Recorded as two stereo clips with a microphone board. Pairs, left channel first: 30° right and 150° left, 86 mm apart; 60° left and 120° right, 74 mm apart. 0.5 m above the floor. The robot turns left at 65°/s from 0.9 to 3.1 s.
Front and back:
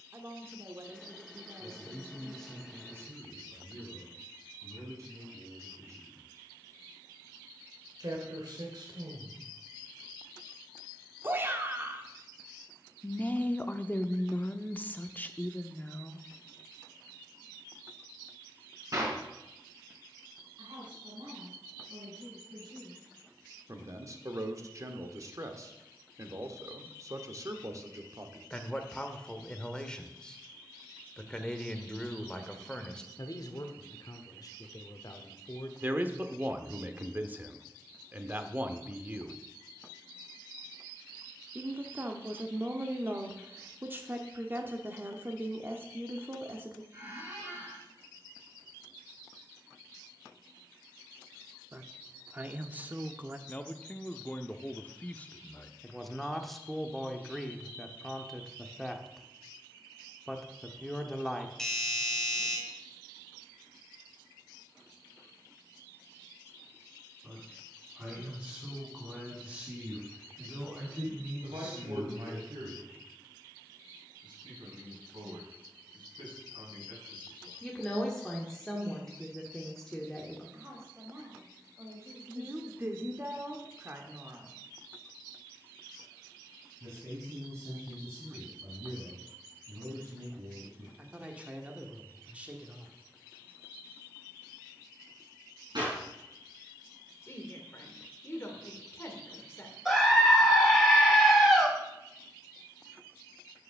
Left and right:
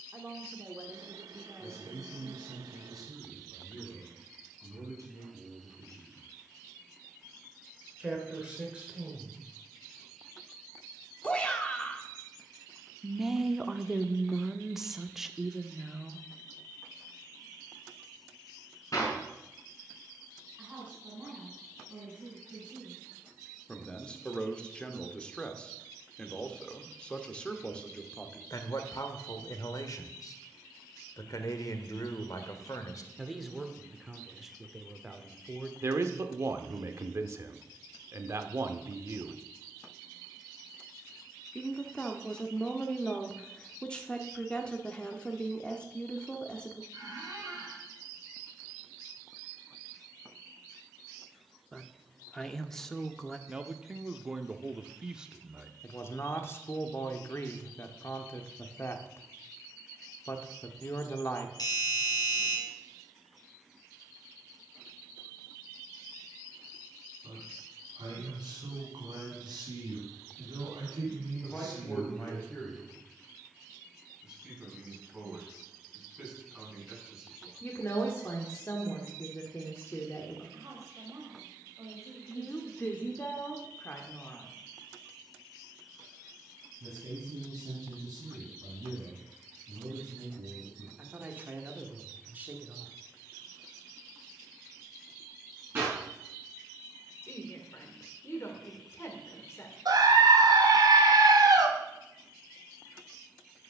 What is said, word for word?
along sa may wala sa Pilipinas. Well, recently some major cities of Europe in order to make wars efficient. Chapter sixteen. Nay, are there none such even now? A house for man, or a group for Jew. From thence arose general distress, and also such a surplusage of populace. And what powerful inhalations! The Canadian drew like a furnace. Now these worthies accomplished what they were about in Ford. There is but one who may convince him, and that one be you. Even the doubt was abnormally long, which fact prevented the hand from being as beautiful as it would. But I am so glad. Now the king was going to hold a feast tonight. It was not schoolboy greed that prompted the theft, but the pure delight. But I am so glad to see you, as though I didn't need to see you. My period. The speaker leaned forward, his fist pounding emphasis. You can always find someone to give the things to that you. You busybell? Cried Nora. Vespasian was sent into Syria by Nero in order to make war with you. I thought I'd try another room and shake it off. See here, Frank, you don't need ten consent.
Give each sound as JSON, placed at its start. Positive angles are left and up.
{"t": 0.1, "sound": "a woman speaking", "azimuth_deg": -170, "distance_m": 1.2}
{"t": 1.6, "sound": "a man speaking", "azimuth_deg": -65, "distance_m": 5.5}
{"t": 8.0, "sound": "a man speaking", "azimuth_deg": 165, "distance_m": 2.0}
{"t": 11.2, "sound": "a shout", "azimuth_deg": 120, "distance_m": 1.3}
{"t": 13.0, "sound": "a woman speaking", "azimuth_deg": -40, "distance_m": 0.7}
{"t": 18.9, "sound": "a clap", "azimuth_deg": 105, "distance_m": 4.5}
{"t": 20.6, "sound": "a woman speaking", "azimuth_deg": 175, "distance_m": 5.0}
{"t": 23.7, "sound": "a man speaking", "azimuth_deg": 130, "distance_m": 1.2}
{"t": 28.5, "sound": "a man speaking", "azimuth_deg": 50, "distance_m": 1.3}
{"t": 33.2, "sound": "a man speaking", "azimuth_deg": -30, "distance_m": 1.2}
{"t": 35.8, "sound": "a man speaking", "azimuth_deg": -150, "distance_m": 0.9}
{"t": 41.5, "sound": "a woman speaking", "azimuth_deg": 125, "distance_m": 0.9}
{"t": 46.9, "sound": "a squeak", "azimuth_deg": -145, "distance_m": 5.0}
{"t": 51.7, "sound": "a man speaking", "azimuth_deg": 135, "distance_m": 0.7}
{"t": 53.5, "sound": "a man speaking", "azimuth_deg": -60, "distance_m": 0.6}
{"t": 55.8, "sound": "a man speaking", "azimuth_deg": 55, "distance_m": 1.1}
{"t": 61.6, "sound": "a doorbell", "azimuth_deg": 55, "distance_m": 3.5}
{"t": 67.2, "sound": "a man speaking", "azimuth_deg": -140, "distance_m": 5.0}
{"t": 71.4, "sound": "a man speaking", "azimuth_deg": 140, "distance_m": 3.5}
{"t": 74.2, "sound": "a man speaking", "azimuth_deg": 165, "distance_m": 5.5}
{"t": 77.6, "sound": "a woman speaking", "azimuth_deg": 50, "distance_m": 1.4}
{"t": 80.5, "sound": "a woman speaking", "azimuth_deg": -155, "distance_m": 2.5}
{"t": 82.3, "sound": "a woman speaking", "azimuth_deg": 105, "distance_m": 1.3}
{"t": 86.8, "sound": "a man speaking", "azimuth_deg": -160, "distance_m": 4.0}
{"t": 91.0, "sound": "a man speaking", "azimuth_deg": -155, "distance_m": 1.4}
{"t": 95.8, "sound": "a clap", "azimuth_deg": 180, "distance_m": 6.0}
{"t": 97.2, "sound": "a woman speaking", "azimuth_deg": 20, "distance_m": 1.9}
{"t": 99.8, "sound": "a scream", "azimuth_deg": -120, "distance_m": 3.0}